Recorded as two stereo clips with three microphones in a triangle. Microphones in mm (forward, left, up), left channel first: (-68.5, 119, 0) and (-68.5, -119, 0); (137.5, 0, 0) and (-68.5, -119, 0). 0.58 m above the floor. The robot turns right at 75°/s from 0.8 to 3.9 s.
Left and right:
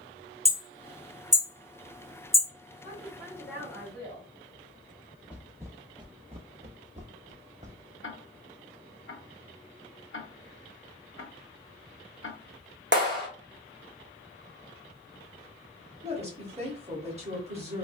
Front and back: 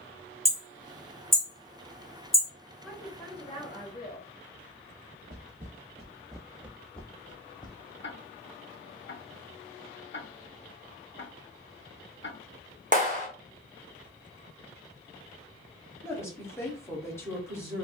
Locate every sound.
0.5 s hammering: 120° right, 0.9 m; by 2.5 s 10° left, 0.9 m
2.8 s a woman speaking: 60° right, 1.3 m; by 4.3 s 20° left, 1.3 m
5.3 s footsteps: 175° right, 0.8 m; by 7.8 s 40° right, 1.0 m
8.0 s ticking: 65° left, 0.6 m
12.9 s a clap: 105° right, 0.8 m
16.0 s a woman speaking: 45° right, 1.1 m